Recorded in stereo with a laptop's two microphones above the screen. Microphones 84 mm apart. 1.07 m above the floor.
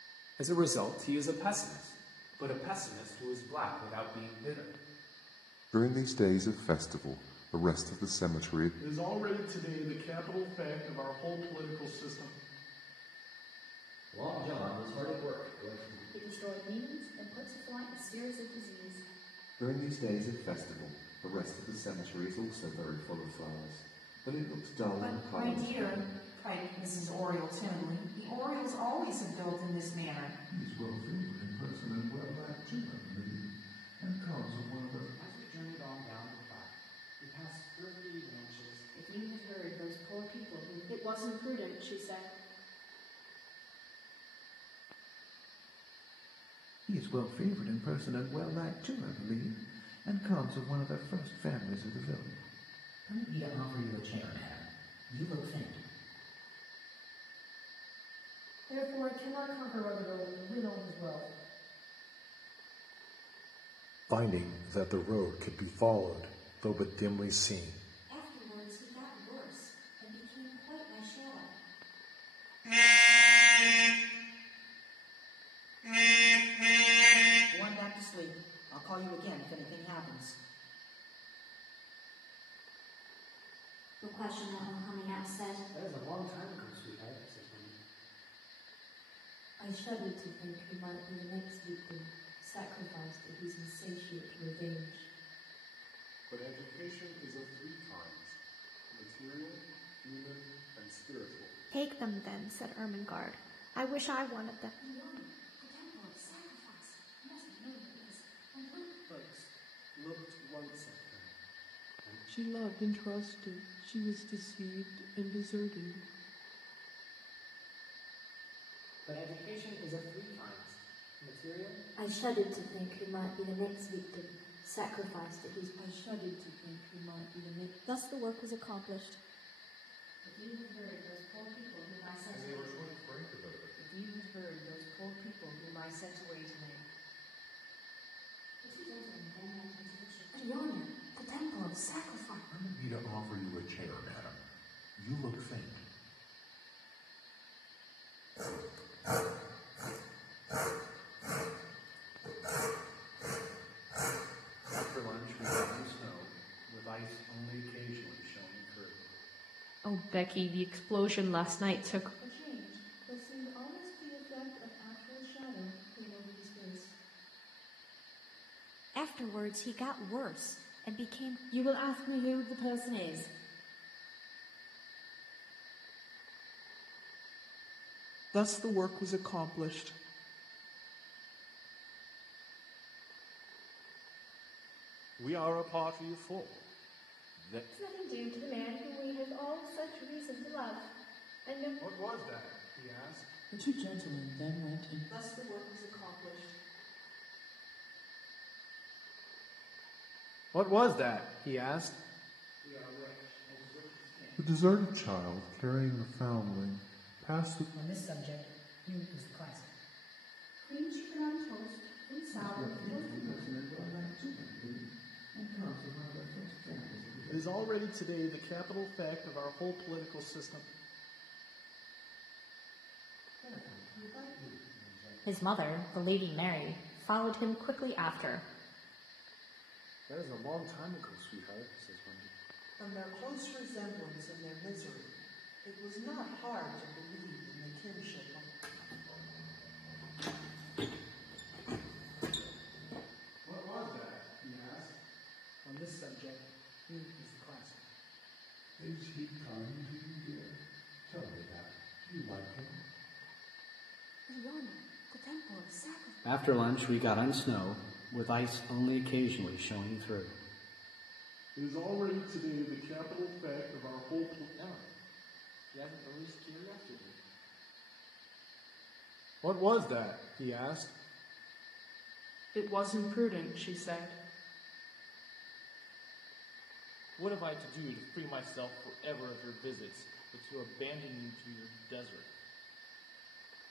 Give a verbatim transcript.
As a result, he is a pessimist, but a pessimist who is black without being bitter. During these days of festival, the rest of the cemetery is already today the capital fact of our whole political system. Long John was hard at work. He destroyed demons and put to flight the spirits of disease. During these days of festival, the rest of the cemetery is also very full of flowers, but it looks dull but, and cold. My dear, cried Missus Oriole timidly, the Orioles always have built in this manner. He's well favored in person and well liked too, I believe, and comes of one of us. As we journeyed on down the track, we passed thrifty ranches. If you had heard those poor people who... It wasn't prudent, she said. He is well favored in person and well liked too, I believe, and comes of one of the first families of the village. Permit me to offer you a chair, madam. You look faint. Therefore, I cannot conquer other road and win all his wealth. Finding that the road could be followed, though but dimly seen. Afterwards, he got worse and became quite my shadow. Going back to sleep. I'll call you again if anything happens. The question that Mohammed said. That is a long time ago, sweetheart, says Winnie. I shudder to think he might be the next victim, sacrificed to his insatiate revenge. But education is of three kinds: material, human, and spiritual. Take them then, said Ermengarde. I wish I wanted them. You won. The temple of sacrifice. You must know what it is. And look. Folks looked once at her. And she loved and trusted. She was deceived and deserted. But education is of three kinds. Material. I shuddered to think who might be the next victim, sacrificed to his... I shuddered to think who might be the next... Thus the work was accomplished. If you had heard those poor people whom I sent away today... If you had heard those poor people whom I sent away today... The two gentlemen then went into the church. Iona, the temple of sacrifice. Permit me to offer you a chair, madam. You look faint. After lunch, we got in the snow, with ice only occasionally showing through. Oh, Becky, the explosion last night took... A change. There seemed almost the effect of actual shadow came over his face. Afterwards, he got worse and became... You will ask me who the person is. Thus the work was accomplished. We are a party of four. That it's nothing due to the man whom we have all such reason to love. And no... What was that? He asked. The two gentlemen then went in. Thus the work was accomplished. What was that? He asked. We are rich. The deserted child carrying the foundling passed the... On this subject, here is the classic. Cream chicken on toast, fruit salad, it is already today the capital fact of our whole political system. His mother, the Lady Mary, followed him quickly after. That is a long time ago, sweetheart, says Wendy. From their close resemblance and their misery, it was not hard to believe in the kinship of... What was that? He asked. On this subject, here is the classic. Is he kind to you, dear? Tell me that. Do you like him? Iona, the temple of sacrifice. After lunch, we got on snow, with ice only occasionally showing through. It is already today the capital fact of our whole planet. He hasn't released here yesterday. What was that? He asked. It wasn't prudent, she said. What have I to do to free myself forever of your visits, but to abandon you to your desert?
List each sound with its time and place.
0.4 s a man speaking: 40° right (ahead or behind), 0.8 m; by 4.7 s 30° right (ahead or behind), 6 m
5.7 s a man speaking: 45° left (ahead or behind), 0.5 m
8.8 s a man speaking: 20° left (ahead or behind), 5 m
14.1 s a man speaking: 65° right (ahead or behind), 3 m
16.1 s a woman speaking: 30° right (ahead or behind), 5 m
19.6 s a man speaking: 80° left, 1.6 m
25.0 s a woman speaking: 40° right (ahead or behind), 7.5 m
30.5 s a man speaking: 55° right (ahead or behind), 8.5 m
35.2 s a man speaking: 15° right (ahead or behind), 2.5 m
38.9 s a woman speaking: 40° right (ahead or behind), 2.5 m
40.9 s a woman speaking: 80° right, 2.5 m
46.9 s a man speaking: 20° right (ahead or behind), 1.1 m
53.1 s a man speaking: 65° right (ahead or behind), 5 m
58.7 s a man speaking: 40° right (ahead or behind), 6 m
64.1 s a man speaking: 35° right (ahead or behind), 0.6 m
68.1 s a woman speaking: 80° right, 8.5 m
72.7 s a car horn: 10° right (ahead or behind), 3 m
77.5 s a man speaking: 65° left (ahead or behind), 2 m
84.0 s a woman speaking: 5° right (ahead or behind), 3 m
85.7 s a man speaking: 15° right (ahead or behind), 3 m
89.6 s a woman speaking: 40° left (ahead or behind), 3 m
96.3 s a man speaking: 30° right (ahead or behind), 2 m
101.7 s a woman speaking: 20° right (ahead or behind), 0.6 m
104.8 s a woman speaking: 60° right (ahead or behind), 7 m
109.1 s a man speaking: centre (ahead or behind), 1.8 m
112.3 s a woman speaking: 5° left (ahead or behind), 0.7 m
119.1 s a man speaking: 15° left (ahead or behind), 3 m
122.0 s a woman speaking: 35° left (ahead or behind), 3 m
125.8 s a woman speaking: 80° right, 2 m
127.9 s a woman speaking: 60° right (ahead or behind), 0.7 m
130.2 s a woman speaking: 80° right, 9.5 m
132.3 s a man speaking: 15° right (ahead or behind), 4 m
133.8 s a woman speaking: 40° left (ahead or behind), 2 m
138.6 s a woman speaking: 65° right (ahead or behind), 6 m
140.3 s a woman speaking: 35° left (ahead or behind), 4 m
142.5 s a man speaking: 40° left (ahead or behind), 3 m
148.4 s sawing: 40° right (ahead or behind), 2.5 m
154.7 s a man speaking: 20° left (ahead or behind), 5 m
159.8 s a woman speaking: 15° right (ahead or behind), 0.8 m
162.2 s a woman speaking: 35° left (ahead or behind), 2.5 m
168.9 s a woman speaking: 10° left (ahead or behind), 0.9 m
171.5 s a woman speaking: 70° left (ahead or behind), 1.5 m
178.3 s a woman speaking: 5° right (ahead or behind), 0.5 m
185.2 s a man speaking: 25° right (ahead or behind), 0.6 m
187.7 s a woman speaking: 25° left (ahead or behind), 5 m
191.8 s a man speaking: 30° left (ahead or behind), 4.5 m
193.5 s a woman speaking: 80° left, 1.9 m
195.1 s a woman speaking: 10° right (ahead or behind), 4 m
200.5 s a man speaking: 15° left (ahead or behind), 0.6 m
202.6 s a woman speaking: 75° right (ahead or behind), 8.5 m
204.4 s a man speaking: 35° right (ahead or behind), 0.8 m
207.8 s a man speaking: 5° left (ahead or behind), 5.5 m
210.6 s a woman speaking: 60° right (ahead or behind), 5.5 m
212.3 s a man speaking: 80° right, 9.5 m
217.3 s a man speaking: 45° left (ahead or behind), 1.2 m
223.4 s a man speaking: 55° right (ahead or behind), 6 m
225.3 s a woman speaking: 45° left (ahead or behind), 0.9 m
230.1 s a man speaking: 45° right (ahead or behind), 1.1 m
232.8 s a woman speaking: 25° left (ahead or behind), 5 m
238.6 s footsteps: 20° right (ahead or behind), 3 m; by 243.1 s 55° left (ahead or behind), 2.5 m
243.4 s a man speaking: 80° right, 8.5 m
245.7 s a man speaking: 15° right (ahead or behind), 1.6 m
248.8 s a man speaking: 85° right, 5.5 m
254.3 s a woman speaking: 30° left (ahead or behind), 1.4 m
256.2 s a man speaking: 70° left (ahead or behind), 1.1 m
261.6 s a man speaking: 55° right (ahead or behind), 2 m
264.6 s a man speaking: 75° right (ahead or behind), 2 m
269.4 s a man speaking: 70° right (ahead or behind), 0.8 m
272.6 s a woman speaking: centre (ahead or behind), 1.2 m
277.2 s a man speaking: 70° left (ahead or behind), 1.0 m